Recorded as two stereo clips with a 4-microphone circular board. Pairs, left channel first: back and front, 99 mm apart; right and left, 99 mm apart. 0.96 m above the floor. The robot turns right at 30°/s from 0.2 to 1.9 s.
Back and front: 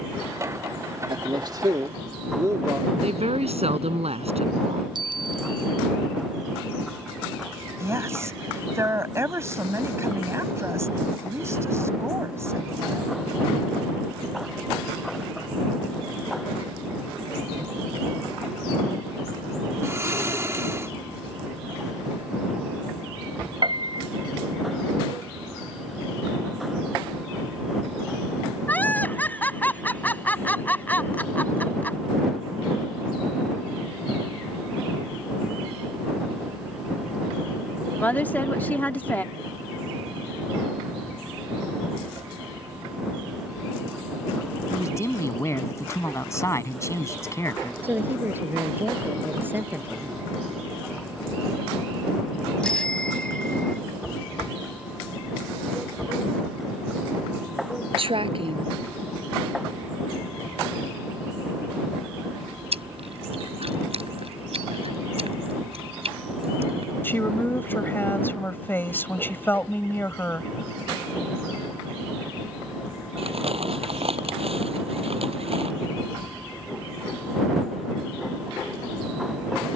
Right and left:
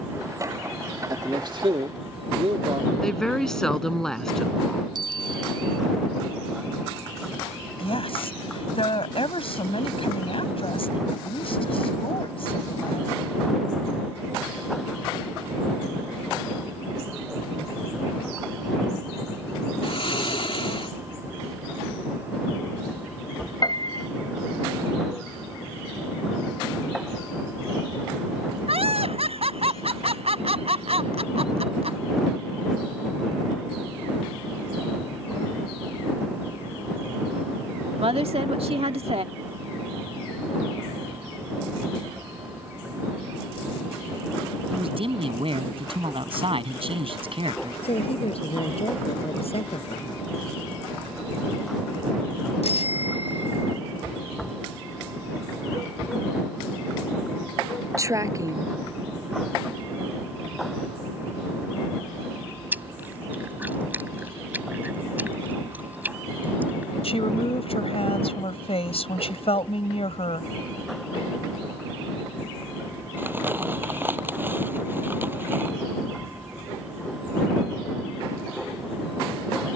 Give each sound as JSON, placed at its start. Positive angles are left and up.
{"t": 1.1, "sound": "a man speaking", "azimuth_deg": 35}
{"t": 3.0, "sound": "a woman speaking", "azimuth_deg": -5}
{"t": 5.0, "sound": "a bell", "azimuth_deg": 45}
{"t": 7.8, "sound": "a woman speaking", "azimuth_deg": -65}
{"t": 19.8, "sound": "snoring", "azimuth_deg": -60}
{"t": 23.6, "sound": "a piano", "azimuth_deg": -40}
{"t": 28.7, "sound": "laughter", "azimuth_deg": 105}
{"t": 38.0, "sound": "a woman speaking", "azimuth_deg": 105}
{"t": 44.7, "sound": "a man speaking", "azimuth_deg": 120}
{"t": 47.8, "sound": "a woman speaking", "azimuth_deg": -70}
{"t": 52.6, "sound": "a bicycle bell", "azimuth_deg": -100}
{"t": 58.0, "sound": "a woman speaking", "azimuth_deg": 30}
{"t": 62.7, "sound": "chewing", "azimuth_deg": 15}
{"t": 67.0, "sound": "a woman speaking", "azimuth_deg": -110}
{"t": 73.2, "sound": "crumpling", "azimuth_deg": 20}